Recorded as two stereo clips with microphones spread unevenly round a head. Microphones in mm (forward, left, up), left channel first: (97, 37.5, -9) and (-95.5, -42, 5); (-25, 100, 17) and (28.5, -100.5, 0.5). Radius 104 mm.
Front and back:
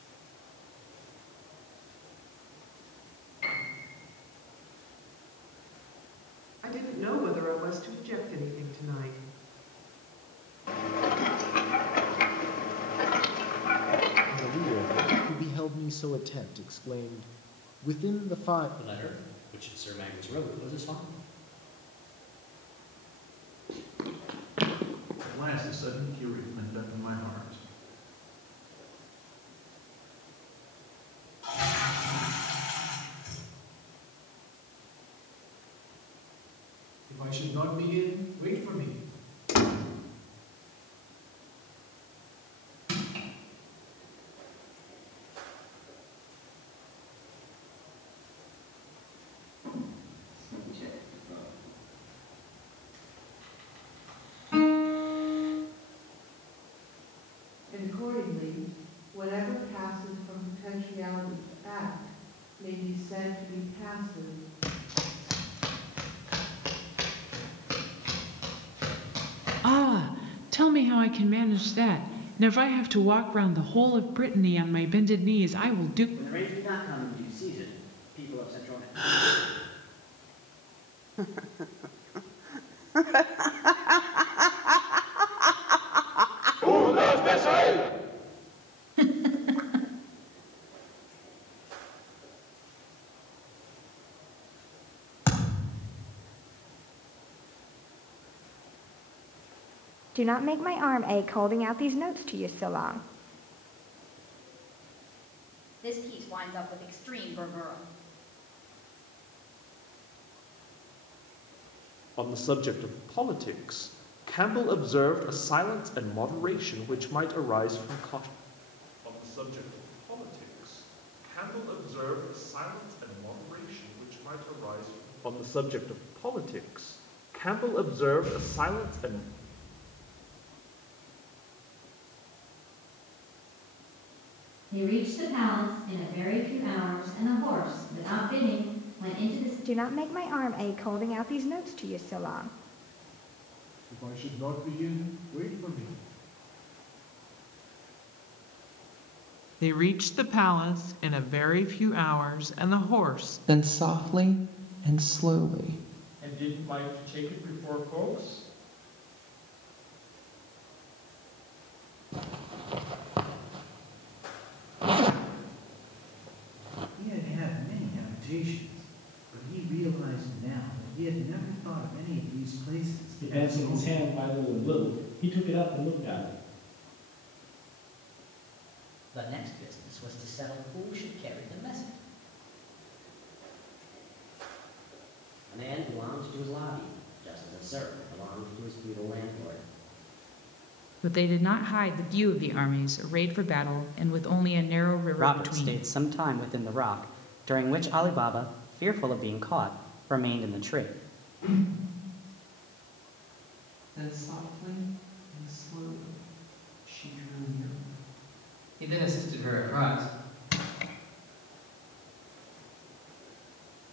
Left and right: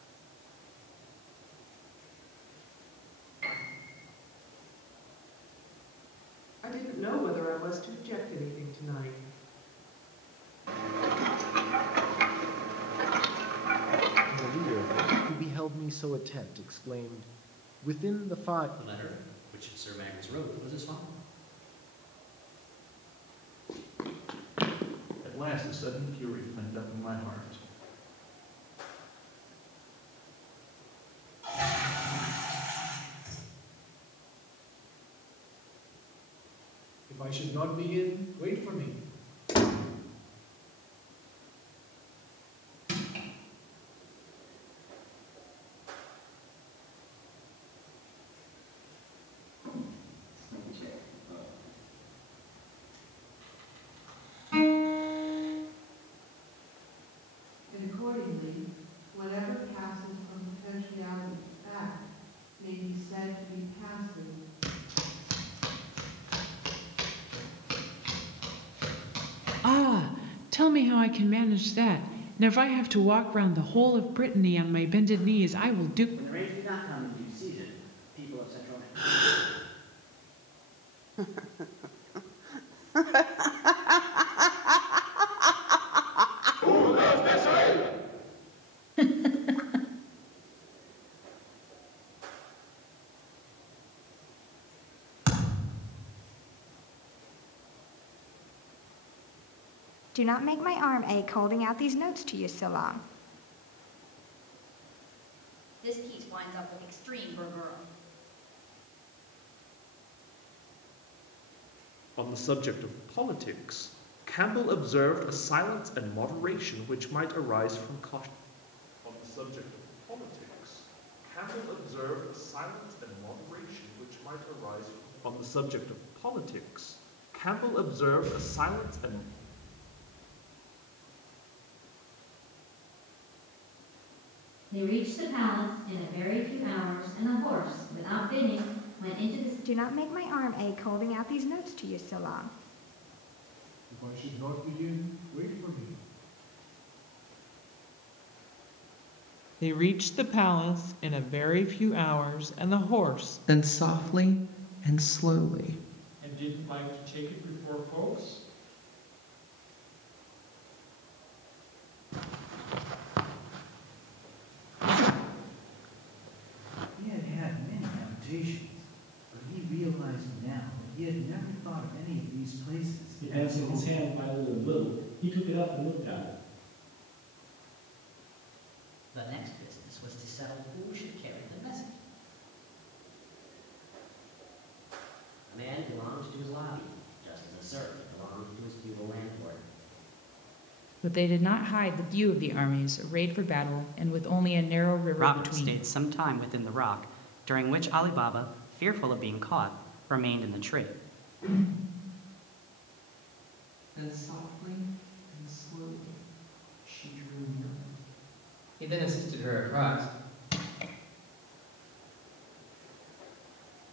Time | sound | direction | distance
3.4 | a piano | 35° right | 6.5 m
6.6 | a woman speaking | 170° left | 2.5 m
10.7 | dishes clattering | 30° right | 0.8 m
14.3 | a man speaking | 5° right | 0.7 m
18.8 | a man speaking | 35° right | 2.5 m
23.7 | running footsteps | 175° left | 2.0 m
25.2 | a man speaking | 160° right | 3.5 m
31.4 | a toilet flushing | 5° left | 3 m
37.1 | a man speaking | 160° right | 4 m
39.5 | a door slam | 35° left | 1.5 m
42.9 | crushing | 130° right | 4.5 m
49.6 | a squeak | 105° right | 8 m
54.5 | a guitar | 75° right | 6.5 m
57.7 | a woman speaking | 75° right | 4 m
64.6 | footsteps | 60° right | 1.5 m
69.6 | a woman speaking | 120° right | 0.6 m
76.2 | a man speaking | 30° right | 2.5 m
79.0 | a gasp | 70° right | 8 m
81.2 | laughter | 95° right | 0.5 m
86.6 | a shout | 105° left | 1.0 m
89.0 | a giggle | 170° right | 0.9 m
95.3 | a thud | 60° right | 3 m
100.2 | a woman speaking | 120° left | 0.6 m
105.8 | a woman speaking | 60° right | 3 m
112.2 | a man speaking | 80° left | 1.0 m
119.0 | a man speaking | 150° right | 3.5 m
125.2 | a man speaking | 105° left | 0.9 m
128.2 | an explosion | 25° right | 3.5 m
134.7 | a woman speaking | 110° right | 6.5 m
139.7 | a woman speaking | 110° left | 0.6 m
143.9 | a man speaking | 65° right | 1.8 m
149.6 | a woman speaking | 40° left | 0.5 m
153.5 | a woman speaking | 135° left | 0.7 m
156.2 | a woman speaking | 80° right | 5.5 m
162.1 | a zipper | 90° right | 0.7 m
167.0 | a man speaking | 120° right | 2.5 m
173.2 | a man speaking | 60° right | 9 m
179.1 | a man speaking | 95° right | 4.5 m
185.5 | a man speaking | 90° right | 2.5 m
191.0 | a woman speaking | 50° left | 0.6 m
195.2 | a man speaking | 85° right | 0.8 m
201.4 | a whoosh | 30° left | 1.8 m
203.9 | a woman speaking | 85° right | 8.5 m
208.8 | a man speaking | 140° right | 4.5 m
210.5 | crushing | 40° left | 1.6 m